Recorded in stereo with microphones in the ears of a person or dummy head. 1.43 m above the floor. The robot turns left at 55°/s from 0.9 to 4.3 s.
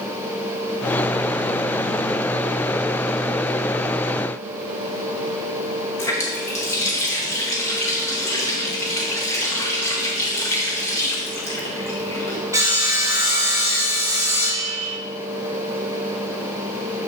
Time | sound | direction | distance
6.0 | a running tap | 15° left (ahead or behind) | 1.0 m
12.5 | sawing | 15° right (ahead or behind) | 1.4 m